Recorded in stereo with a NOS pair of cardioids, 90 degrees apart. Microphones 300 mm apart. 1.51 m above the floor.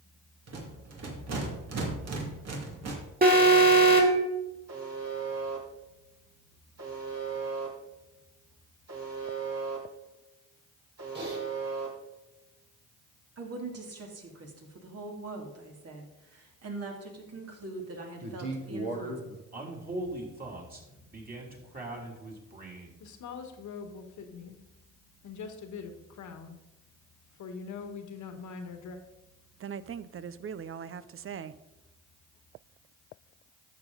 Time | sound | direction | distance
0.5 | a rattle | 50° right | 2.5 m
3.2 | an alarm | 30° right | 2.5 m
4.7 | a buzzer | 50° right | 5.5 m
11.2 | typing on a keyboard | 35° right | 5 m
13.4 | a woman speaking | 50° right | 2.5 m
18.2 | a man speaking | 30° right | 1.6 m
19.5 | a man speaking | 30° right | 3.5 m
23.0 | a woman speaking | 65° left | 1.7 m
29.6 | a woman speaking | 40° right | 0.6 m